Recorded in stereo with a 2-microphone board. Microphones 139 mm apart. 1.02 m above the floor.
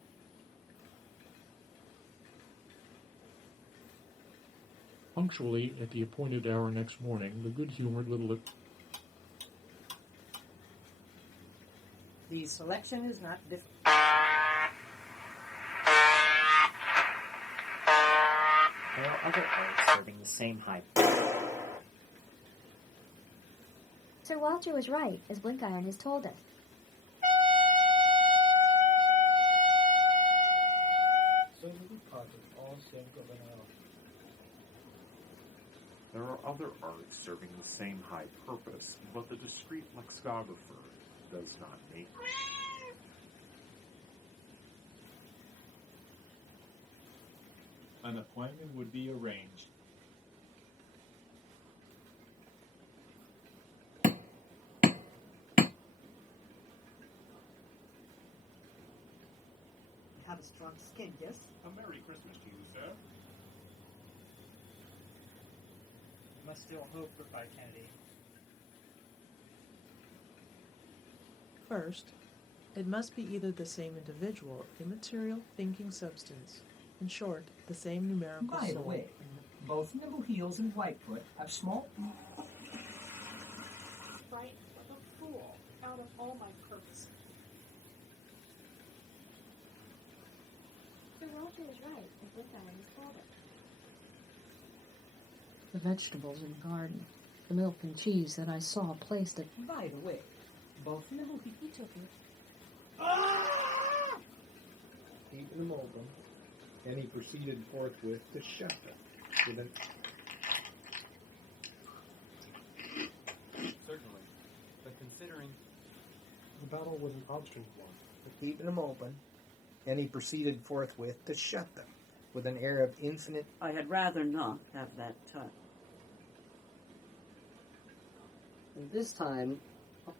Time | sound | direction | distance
5.2 | a man speaking | 40° right (ahead or behind) | 0.6 m
8.5 | cutlery clinking | 55° right (ahead or behind) | 1.0 m
12.3 | a man speaking | 20° left (ahead or behind) | 0.9 m
13.8 | a buzzer | centre (ahead or behind) | 0.6 m
19.0 | a man speaking | 65° right (ahead or behind) | 0.6 m
21.0 | a clap | 20° right (ahead or behind) | 0.8 m
24.2 | a woman speaking | 30° left (ahead or behind) | 0.5 m
27.2 | a trumpet | 70° right (ahead or behind) | 0.7 m
31.5 | a man speaking | 40° right (ahead or behind) | 1.3 m
36.1 | a man speaking | 15° right (ahead or behind) | 0.7 m
42.1 | a cat meowing | 10° left (ahead or behind) | 1.3 m
48.0 | a man speaking | 50° right (ahead or behind) | 1.8 m
54.0 | hammering | 80° right | 0.7 m
60.1 | a man speaking | 25° left (ahead or behind) | 1.1 m
61.6 | a man speaking | 60° right (ahead or behind) | 1.6 m
66.4 | a man speaking | 55° left (ahead or behind) | 1.2 m
71.7 | a woman speaking | 5° left (ahead or behind) | 0.6 m
78.4 | a man speaking | 50° right (ahead or behind) | 1.8 m
82.0 | a toilet flushing | 15° right (ahead or behind) | 0.7 m
84.3 | a woman speaking | 55° right (ahead or behind) | 1.2 m
91.2 | a woman speaking | 40° left (ahead or behind) | 1.5 m
95.7 | a woman speaking | 30° right (ahead or behind) | 0.6 m
99.6 | a man speaking | 40° left (ahead or behind) | 0.8 m
101.6 | a woman speaking | 35° right (ahead or behind) | 0.8 m
103.0 | a scream | 60° right (ahead or behind) | 0.9 m
105.3 | a man speaking | 75° right (ahead or behind) | 0.5 m
108.7 | chewing | 75° left (ahead or behind) | 0.7 m
113.8 | a man speaking | 10° left (ahead or behind) | 1.0 m
116.6 | a man speaking | 55° left (ahead or behind) | 0.6 m
118.4 | a man speaking | 25° right (ahead or behind) | 0.7 m
123.6 | a woman speaking | 15° right (ahead or behind) | 0.7 m
128.8 | a man speaking | 25° right (ahead or behind) | 0.8 m